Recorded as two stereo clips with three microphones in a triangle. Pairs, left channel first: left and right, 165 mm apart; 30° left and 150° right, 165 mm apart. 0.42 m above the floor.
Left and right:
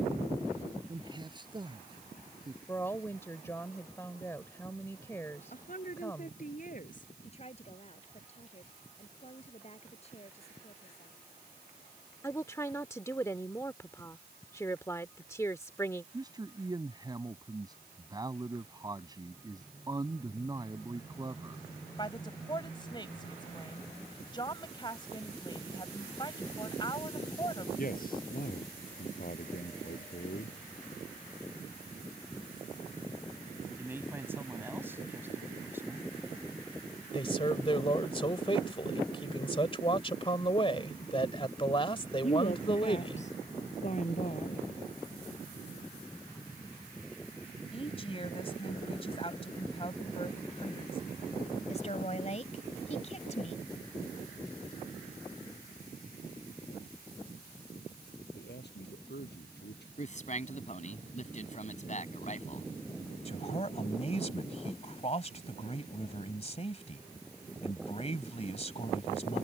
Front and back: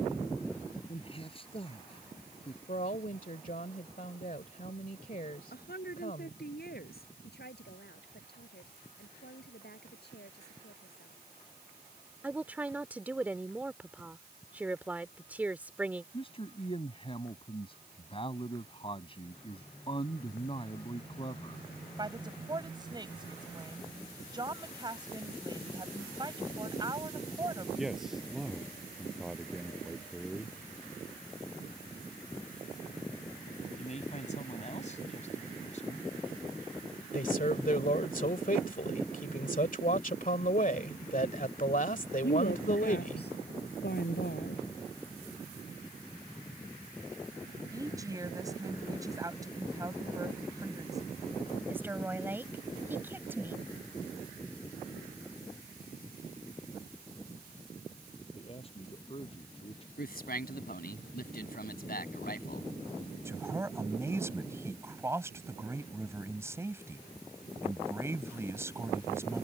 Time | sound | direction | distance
0.9 | a man speaking | 25° right | ?
2.7 | a woman speaking | 20° left | ?
5.5 | a woman speaking | 55° left | ?
7.2 | a woman speaking | 40° left | ?
12.2 | a woman speaking | 145° left | ?
16.1 | a man speaking | 25° right | ?
22.0 | a woman speaking | 150° left | ?
27.8 | a man speaking | 125° left | ?
33.8 | a woman speaking | 15° right | ?
37.1 | a man speaking | 40° left | ?
42.2 | a woman speaking | 45° left | ?
47.7 | a woman speaking | 145° left | ?
51.7 | a woman speaking | 135° left | ?
58.3 | a man speaking | 85° left | ?
60.0 | a man speaking | 50° left | ?
63.2 | a man speaking | 140° left | ?